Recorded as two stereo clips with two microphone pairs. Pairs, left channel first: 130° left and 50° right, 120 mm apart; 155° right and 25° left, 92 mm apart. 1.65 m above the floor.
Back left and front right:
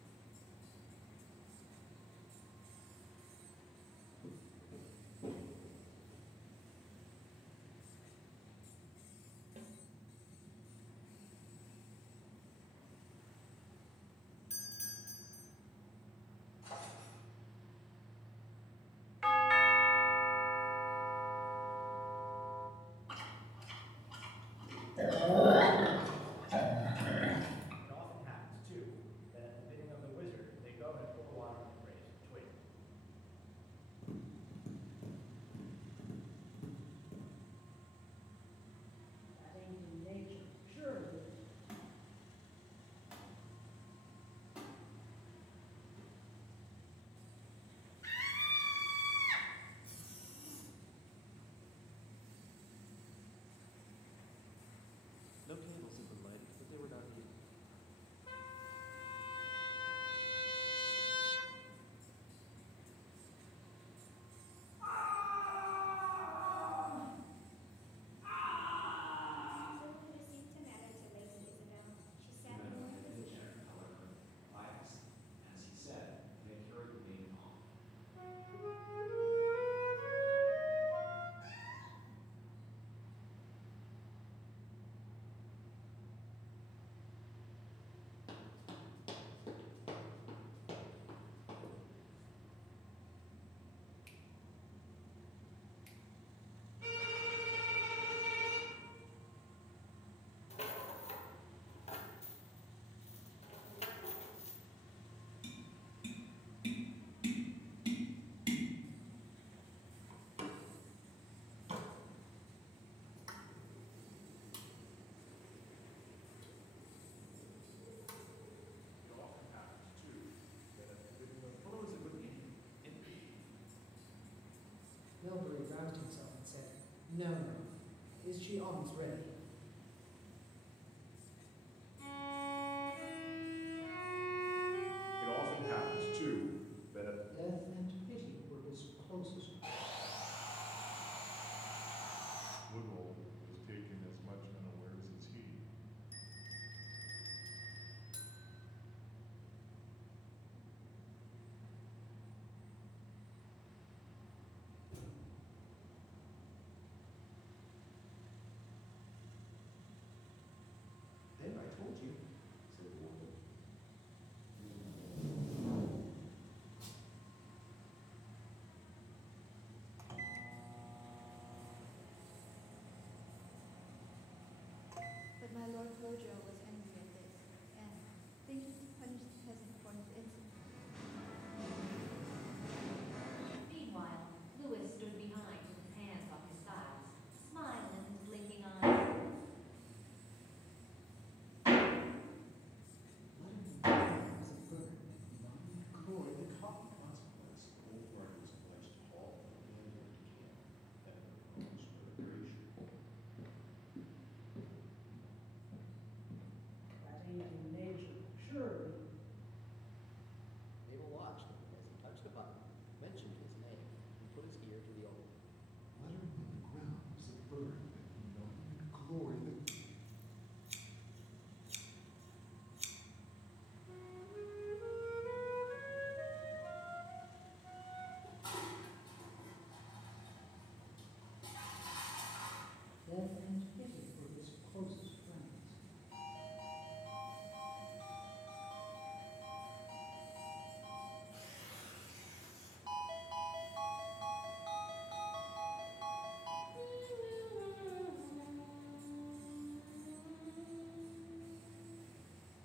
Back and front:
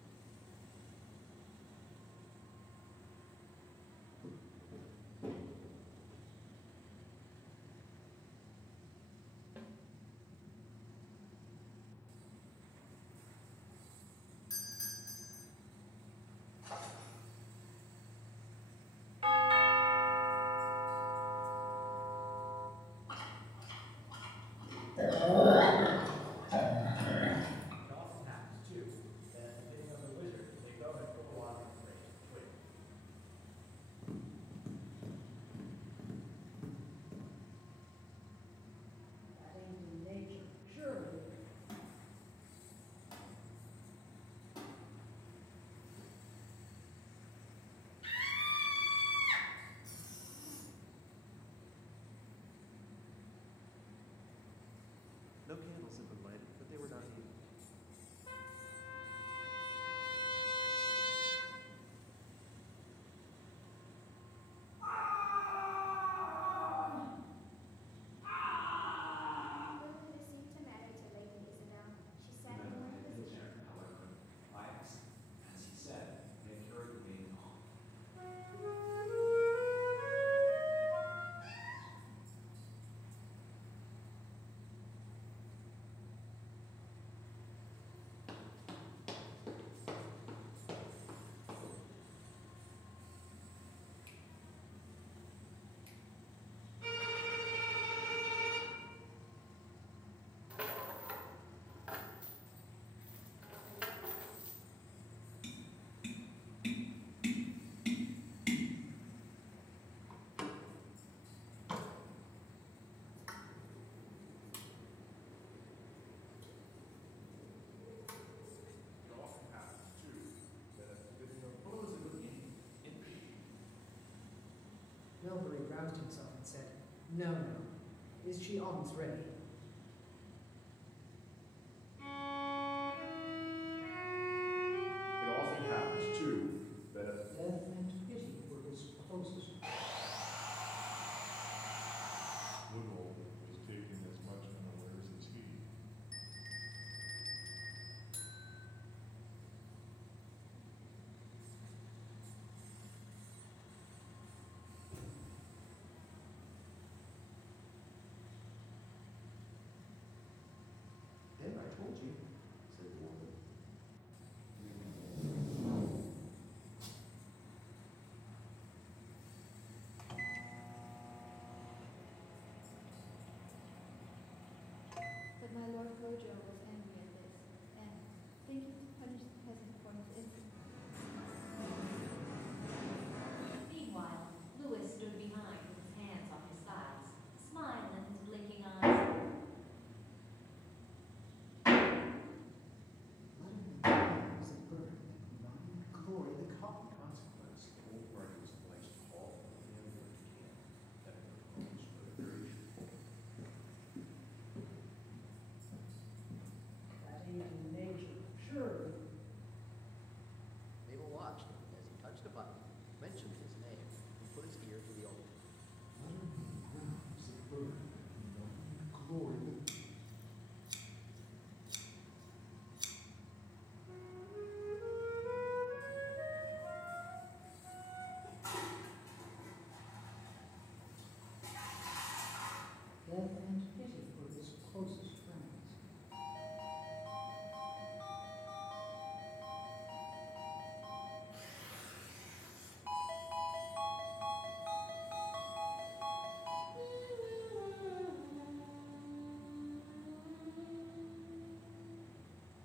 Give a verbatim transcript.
No candles had been lighted, but they were not needed. Milbury roused himself and said, "No, no. Is she almost ready?" It often happens, too, that if death and pity were his closest. Woodhull was taking as much unawares as he. Then I told you, said Woodhull. But my Lord Gojo was angry at this, and, thinking to punish the peasant for his insolence. Meanwhile, Louis stood behind with his hands on his sides, smiling in his blinking eyes. Surely. Abel watched him as he touched a button, mentioned his name, and put his ear to the opening. Let him be realms of bird, and glory that death and pity were his closest friends.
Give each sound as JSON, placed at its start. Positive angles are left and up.
{"t": 4.2, "sound": "footsteps", "azimuth_deg": 120, "distance_m": 2.5}
{"t": 9.6, "sound": "a snare drum", "azimuth_deg": -45, "distance_m": 0.7}
{"t": 14.5, "sound": "a doorbell", "azimuth_deg": 155, "distance_m": 1.2}
{"t": 16.6, "sound": "a drawer", "azimuth_deg": 95, "distance_m": 3.5}
{"t": 19.2, "sound": "a doorbell", "azimuth_deg": 40, "distance_m": 0.5}
{"t": 23.1, "sound": "chewing", "azimuth_deg": -135, "distance_m": 1.4}
{"t": 27.8, "sound": "a man speaking", "azimuth_deg": 45, "distance_m": 1.6}
{"t": 34.0, "sound": "tapping", "azimuth_deg": 105, "distance_m": 1.1}
{"t": 39.4, "sound": "a woman speaking", "azimuth_deg": 75, "distance_m": 1.2}
{"t": 41.7, "sound": "a thud", "azimuth_deg": -130, "distance_m": 1.9}
{"t": 48.0, "sound": "a scream", "azimuth_deg": -165, "distance_m": 1.2}
{"t": 49.8, "sound": "a zipper", "azimuth_deg": 165, "distance_m": 0.8}
{"t": 55.5, "sound": "a man speaking", "azimuth_deg": 85, "distance_m": 0.6}
{"t": 58.3, "sound": "a trumpet", "azimuth_deg": 175, "distance_m": 0.7}
{"t": 64.8, "sound": "a scream", "azimuth_deg": -140, "distance_m": 2.0}
{"t": 69.8, "sound": "a woman speaking", "azimuth_deg": 160, "distance_m": 1.2}
{"t": 72.5, "sound": "a man speaking", "azimuth_deg": -105, "distance_m": 2.0}
{"t": 78.2, "sound": "a flute", "azimuth_deg": 80, "distance_m": 3.5}
{"t": 81.4, "sound": "a cat meowing", "azimuth_deg": 100, "distance_m": 1.1}
{"t": 88.3, "sound": "running footsteps", "azimuth_deg": 125, "distance_m": 1.8}
{"t": 91.6, "sound": "a finger snap", "azimuth_deg": 40, "distance_m": 1.2}
{"t": 96.8, "sound": "a violin", "azimuth_deg": -110, "distance_m": 3.0}
{"t": 100.5, "sound": "a rattle", "azimuth_deg": 100, "distance_m": 0.7}
{"t": 105.4, "sound": "tapping", "azimuth_deg": -75, "distance_m": 1.3}
{"t": 110.1, "sound": "a door slam", "azimuth_deg": -60, "distance_m": 1.1}
{"t": 113.2, "sound": "a pop", "azimuth_deg": -30, "distance_m": 1.0}
{"t": 119.0, "sound": "a man speaking", "azimuth_deg": 90, "distance_m": 1.7}
{"t": 121.6, "sound": "a man speaking", "azimuth_deg": -145, "distance_m": 1.6}
{"t": 123.0, "sound": "whispering", "azimuth_deg": 155, "distance_m": 1.4}
{"t": 125.2, "sound": "a man speaking", "azimuth_deg": -95, "distance_m": 1.1}
{"t": 132.0, "sound": "a violin", "azimuth_deg": 150, "distance_m": 1.3}
{"t": 135.2, "sound": "a man speaking", "azimuth_deg": -140, "distance_m": 1.6}
{"t": 137.3, "sound": "a woman speaking", "azimuth_deg": 90, "distance_m": 2.5}
{"t": 139.6, "sound": "sawing", "azimuth_deg": 100, "distance_m": 1.2}
{"t": 142.7, "sound": "a man speaking", "azimuth_deg": 20, "distance_m": 1.0}
{"t": 146.1, "sound": "a bell", "azimuth_deg": 125, "distance_m": 1.0}
{"t": 148.1, "sound": "a buzzer", "azimuth_deg": 5, "distance_m": 0.7}
{"t": 154.9, "sound": "a thud", "azimuth_deg": 85, "distance_m": 2.5}
{"t": 161.4, "sound": "a man speaking", "azimuth_deg": 70, "distance_m": 1.9}
{"t": 164.5, "sound": "tape being pulled", "azimuth_deg": 75, "distance_m": 3.5}
{"t": 170.0, "sound": "a microwave", "azimuth_deg": -80, "distance_m": 0.5}
{"t": 175.4, "sound": "a woman speaking", "azimuth_deg": -135, "distance_m": 1.0}
{"t": 180.5, "sound": "singing", "azimuth_deg": -150, "distance_m": 0.8}
{"t": 183.7, "sound": "a woman speaking", "azimuth_deg": -145, "distance_m": 2.5}
{"t": 188.8, "sound": "hammering", "azimuth_deg": -105, "distance_m": 3.0}
{"t": 193.3, "sound": "a man speaking", "azimuth_deg": 160, "distance_m": 1.5}
{"t": 196.8, "sound": "a man speaking", "azimuth_deg": 135, "distance_m": 1.6}
{"t": 201.6, "sound": "footsteps", "azimuth_deg": 55, "distance_m": 2.0}
{"t": 207.0, "sound": "a woman speaking", "azimuth_deg": -115, "distance_m": 2.5}
{"t": 210.8, "sound": "a man speaking", "azimuth_deg": 110, "distance_m": 0.8}
{"t": 215.9, "sound": "a man speaking", "azimuth_deg": -150, "distance_m": 1.3}
{"t": 219.7, "sound": "scissors", "azimuth_deg": -15, "distance_m": 0.6}
{"t": 223.9, "sound": "a flute", "azimuth_deg": 35, "distance_m": 1.3}
{"t": 228.2, "sound": "dishes clattering", "azimuth_deg": 165, "distance_m": 1.0}
{"t": 233.1, "sound": "a woman speaking", "azimuth_deg": 130, "distance_m": 0.9}
{"t": 236.1, "sound": "a ringtone", "azimuth_deg": 140, "distance_m": 1.6}
{"t": 241.3, "sound": "tearing paper", "azimuth_deg": 95, "distance_m": 1.9}
{"t": 242.9, "sound": "a ringtone", "azimuth_deg": -30, "distance_m": 0.7}
{"t": 246.7, "sound": "singing", "azimuth_deg": 60, "distance_m": 1.3}